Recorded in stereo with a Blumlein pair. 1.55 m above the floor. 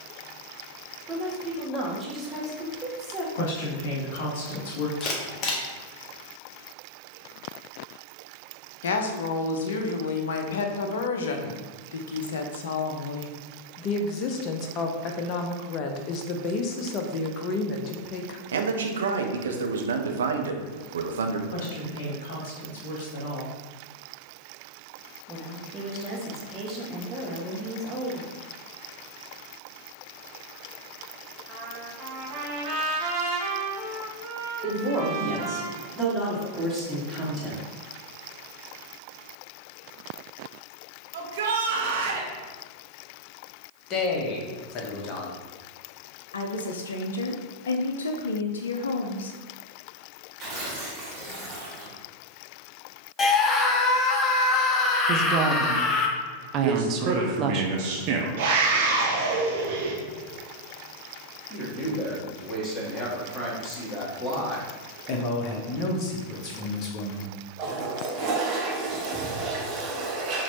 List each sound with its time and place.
1.1 s a woman speaking: 5° right, 1.6 m
3.4 s a woman speaking: 50° left, 1.8 m
5.0 s a camera shutter: 30° left, 1.1 m
8.8 s a woman speaking: 60° left, 0.6 m
13.8 s a woman speaking: 35° left, 0.7 m
18.5 s a man speaking: 65° right, 0.6 m
21.5 s a woman speaking: 45° left, 1.8 m
25.3 s a woman speaking: 25° right, 1.2 m
31.5 s a trumpet: 35° right, 1.1 m
34.6 s a man speaking: 5° right, 2 m
41.1 s a shout: 55° right, 1.1 m
43.9 s a man speaking: 35° left, 1.1 m
46.3 s a woman speaking: 70° left, 0.5 m
50.4 s tearing paper: 20° right, 1.9 m
53.2 s a scream: 20° left, 1.0 m
55.1 s a woman speaking: 35° right, 0.7 m
56.6 s a man speaking: 45° right, 0.6 m
58.4 s a scream: 55° right, 1.0 m
61.5 s a man speaking: 5° left, 1.8 m
65.1 s a man speaking: 35° left, 1.1 m
67.6 s a toilet flushing: 30° right, 1.0 m